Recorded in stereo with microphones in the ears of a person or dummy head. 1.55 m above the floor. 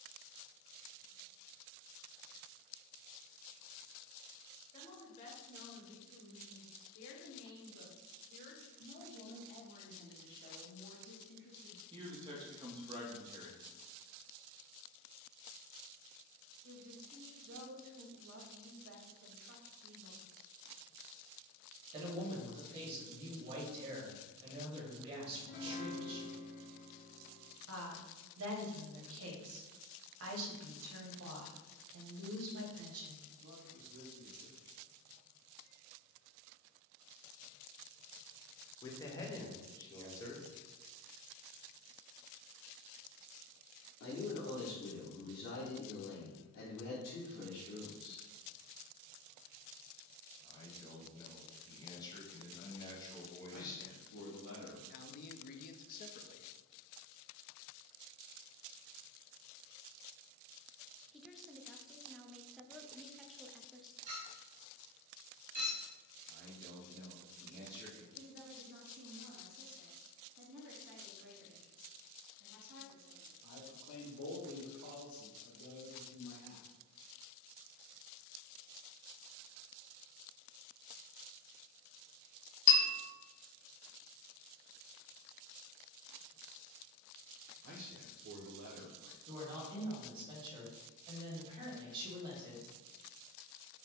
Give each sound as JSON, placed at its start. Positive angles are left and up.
{"t": 4.7, "sound": "a woman speaking", "side_deg": 25, "distance_m": 1.1}
{"t": 8.8, "sound": "a woman speaking", "side_deg": 55, "distance_m": 1.8}
{"t": 11.9, "sound": "a man speaking", "side_deg": -25, "distance_m": 0.8}
{"t": 16.6, "sound": "a woman speaking", "side_deg": -70, "distance_m": 0.9}
{"t": 21.9, "sound": "a man speaking", "side_deg": -30, "distance_m": 1.7}
{"t": 25.3, "sound": "a piano", "side_deg": 50, "distance_m": 0.6}
{"t": 27.7, "sound": "a woman speaking", "side_deg": -85, "distance_m": 1.1}
{"t": 33.4, "sound": "a man speaking", "side_deg": -50, "distance_m": 1.5}
{"t": 38.8, "sound": "a man speaking", "side_deg": 20, "distance_m": 0.9}
{"t": 44.0, "sound": "a man speaking", "side_deg": 80, "distance_m": 1.6}
{"t": 50.4, "sound": "a man speaking", "side_deg": 20, "distance_m": 1.1}
{"t": 53.5, "sound": "a man speaking", "side_deg": 70, "distance_m": 1.1}
{"t": 54.9, "sound": "a man speaking", "side_deg": 50, "distance_m": 0.6}
{"t": 61.1, "sound": "a woman speaking", "side_deg": 0, "distance_m": 0.5}
{"t": 64.1, "sound": "a clink", "side_deg": -40, "distance_m": 1.9}
{"t": 66.3, "sound": "a man speaking", "side_deg": -45, "distance_m": 1.2}
{"t": 68.1, "sound": "a woman speaking", "side_deg": -75, "distance_m": 1.9}
{"t": 73.4, "sound": "a man speaking", "side_deg": 80, "distance_m": 1.0}
{"t": 82.7, "sound": "a bell", "side_deg": 55, "distance_m": 1.2}
{"t": 87.6, "sound": "a man speaking", "side_deg": -85, "distance_m": 0.9}
{"t": 89.3, "sound": "a woman speaking", "side_deg": -30, "distance_m": 1.6}